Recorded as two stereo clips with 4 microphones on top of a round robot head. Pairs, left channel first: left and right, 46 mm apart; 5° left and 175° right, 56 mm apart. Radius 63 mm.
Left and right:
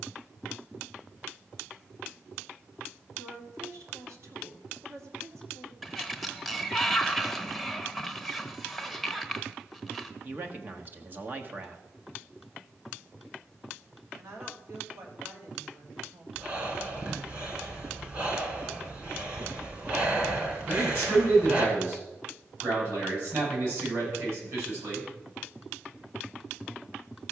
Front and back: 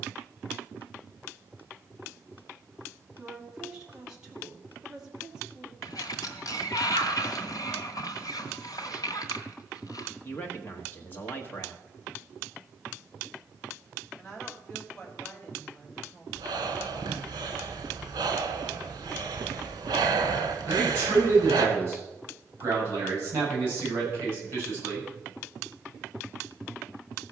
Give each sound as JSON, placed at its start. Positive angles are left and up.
{"t": 3.2, "sound": "a woman speaking", "azimuth_deg": -100, "distance_m": 2.0}
{"t": 5.8, "sound": "a sliding door", "azimuth_deg": -5, "distance_m": 1.0}
{"t": 10.2, "sound": "a man speaking", "azimuth_deg": -50, "distance_m": 1.5}
{"t": 14.2, "sound": "a woman speaking", "azimuth_deg": -75, "distance_m": 3.0}
{"t": 16.4, "sound": "breathing", "azimuth_deg": -160, "distance_m": 1.4}
{"t": 20.7, "sound": "a man speaking", "azimuth_deg": -120, "distance_m": 7.5}